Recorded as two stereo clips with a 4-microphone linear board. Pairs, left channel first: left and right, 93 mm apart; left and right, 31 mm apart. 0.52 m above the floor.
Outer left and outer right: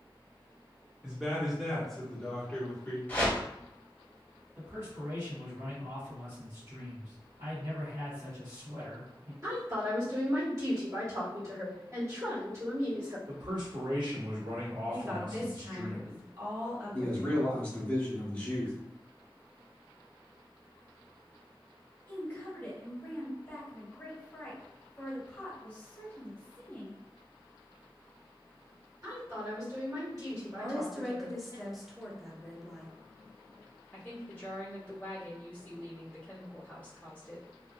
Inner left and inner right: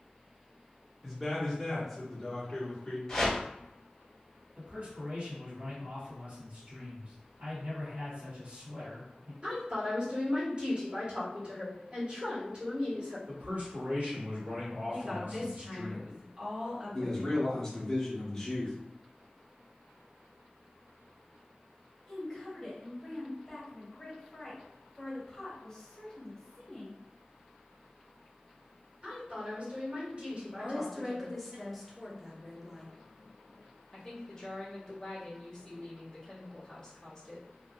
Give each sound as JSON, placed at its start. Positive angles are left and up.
{"t": 1.0, "sound": "a man speaking", "side_deg": -10, "distance_m": 1.4}
{"t": 3.1, "sound": "a whoosh", "side_deg": 20, "distance_m": 1.0}
{"t": 4.5, "sound": "a man speaking", "side_deg": -55, "distance_m": 1.6}
{"t": 9.4, "sound": "a woman speaking", "side_deg": -35, "distance_m": 1.6}
{"t": 13.3, "sound": "a man speaking", "side_deg": -55, "distance_m": 1.2}
{"t": 14.9, "sound": "a woman speaking", "side_deg": -40, "distance_m": 1.7}
{"t": 16.9, "sound": "a man speaking", "side_deg": 20, "distance_m": 0.7}
{"t": 22.1, "sound": "a woman speaking", "side_deg": 25, "distance_m": 1.5}
{"t": 29.0, "sound": "a woman speaking", "side_deg": -45, "distance_m": 1.8}
{"t": 30.6, "sound": "a woman speaking", "side_deg": 0, "distance_m": 0.7}
{"t": 33.9, "sound": "a woman speaking", "side_deg": 20, "distance_m": 1.3}